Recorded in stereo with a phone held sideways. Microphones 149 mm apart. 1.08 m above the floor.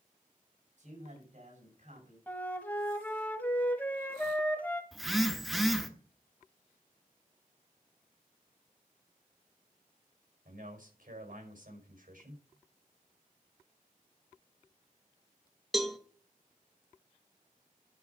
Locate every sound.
0.8 s a man speaking: 55° right (ahead or behind), 7 m
2.3 s a flute: 15° left (ahead or behind), 0.9 m
4.9 s a phone buzzing: centre (ahead or behind), 1.1 m
10.4 s a man speaking: 70° right (ahead or behind), 5 m
15.7 s a cowbell: centre (ahead or behind), 1.0 m